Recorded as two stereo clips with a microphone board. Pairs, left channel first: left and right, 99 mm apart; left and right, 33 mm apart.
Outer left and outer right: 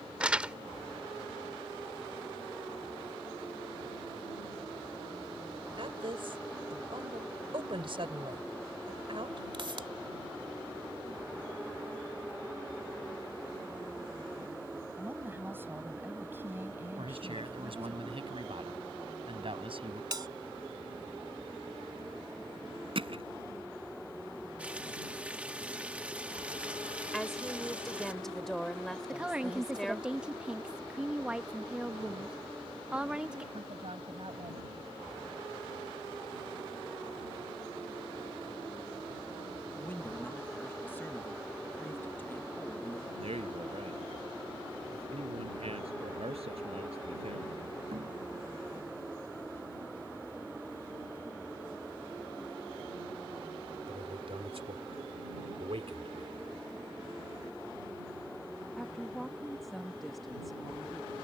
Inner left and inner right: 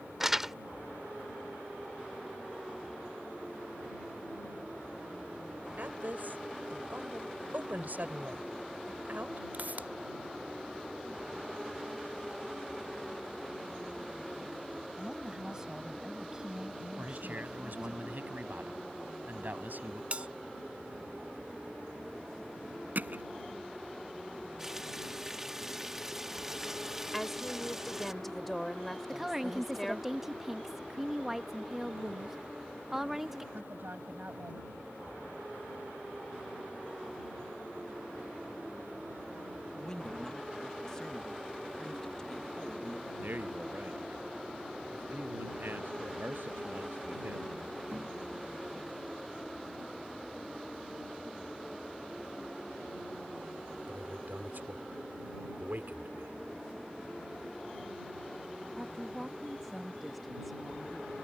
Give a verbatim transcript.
At this, the bottle opened suddenly. Out. Among the household of every king and for his chair was one with a hickory bottom, and doubtless he As he moved again to the door and left, the coloring consisted of dainty pinks, creamy whites, and pale blues, all running together. Uncle John could not wait. The window not very discernible proved to be a hole in the wall. There you go, right. Even as there are such ones compared. It had done its work, awakened. After walking some distance along the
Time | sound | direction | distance
0.2 | crumpling | 10° right (ahead or behind) | ?
5.8 | a woman speaking | 65° right (ahead or behind) | ?
9.5 | a pop | 60° right (ahead or behind) | ?
15.0 | a woman speaking | 20° right (ahead or behind) | ?
17.0 | a man speaking | 65° right (ahead or behind) | ?
20.1 | a bell | 45° right (ahead or behind) | ?
22.9 | hammering | 65° right (ahead or behind) | ?
24.6 | frying | 15° right (ahead or behind) | ?
27.1 | a woman speaking | 5° left (ahead or behind) | ?
29.1 | a woman speaking | 10° right (ahead or behind) | ?
33.5 | a woman speaking | 85° right | ?
39.8 | a man speaking | 20° left (ahead or behind) | ?
43.2 | a man speaking | 85° right | ?
47.9 | knocking | 70° right (ahead or behind) | ?
53.9 | a man speaking | 75° right (ahead or behind) | ?
58.8 | a woman speaking | centre (ahead or behind) | ?